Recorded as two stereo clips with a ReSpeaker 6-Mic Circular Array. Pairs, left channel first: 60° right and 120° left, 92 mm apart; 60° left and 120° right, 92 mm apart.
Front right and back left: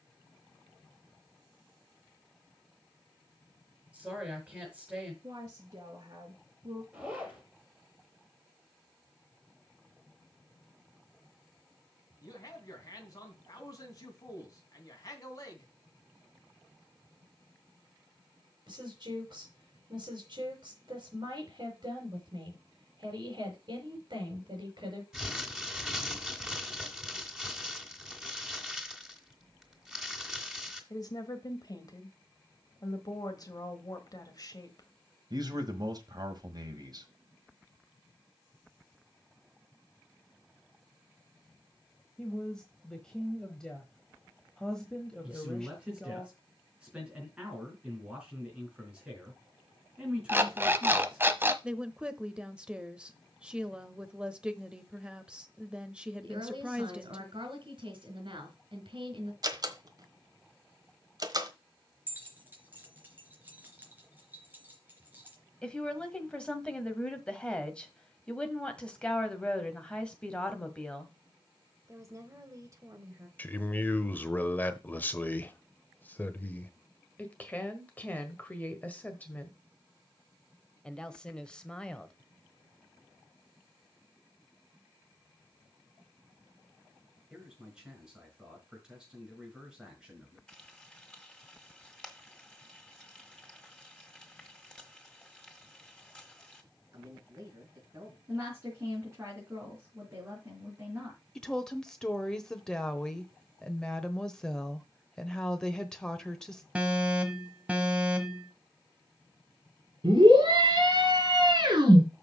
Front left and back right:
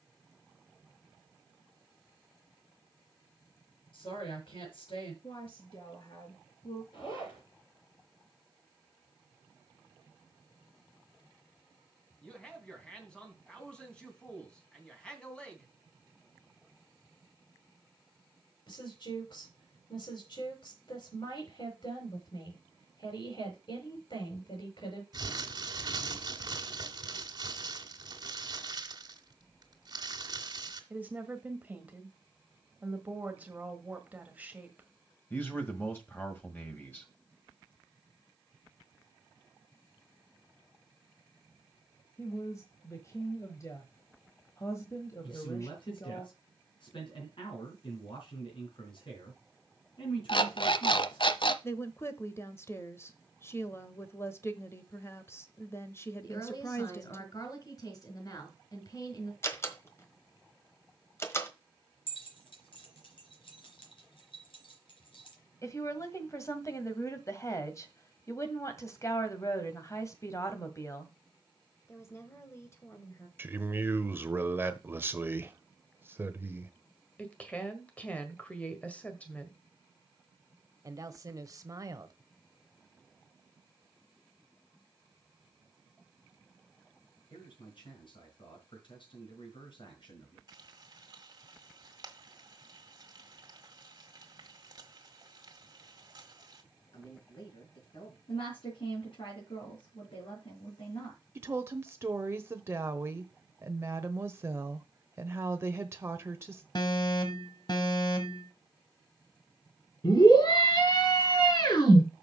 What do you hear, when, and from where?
3.9 s a woman speaking: 45° left, 5.5 m
5.2 s a woman speaking: 75° left, 4.5 m
6.9 s a zipper: 45° left, 5.5 m
12.2 s a man speaking: 15° right, 2.5 m
18.7 s a woman speaking: 90° left, 5 m
25.1 s crumpling: 155° right, 1.9 m
30.9 s a woman speaking: 55° right, 1.7 m
35.3 s a man speaking: 120° left, 1.5 m
42.2 s a woman speaking: 20° left, 1.3 m
45.2 s a man speaking: 45° left, 3.5 m
50.3 s an alarm clock: 60° left, 0.8 m
51.6 s a woman speaking: 55° left, 1.0 m
56.2 s a woman speaking: 100° left, 3.5 m
59.4 s a door slam: 110° left, 1.2 m
62.1 s keys jangling: 50° left, 3 m
65.6 s a woman speaking: 15° left, 1.7 m
71.9 s a woman speaking: 100° left, 1.6 m
73.4 s a man speaking: 100° right, 1.0 m
77.2 s a woman speaking: straight ahead, 1.5 m
80.8 s a woman speaking: 135° right, 1.1 m
87.3 s a man speaking: 40° left, 5.5 m
90.5 s frying: 140° right, 1.9 m
96.9 s a man speaking: 70° left, 4.5 m
98.3 s a woman speaking: 55° left, 4 m
101.3 s a woman speaking: 135° right, 0.9 m
106.8 s an alarm: 50° left, 1.2 m
110.0 s a scream: 90° left, 4.5 m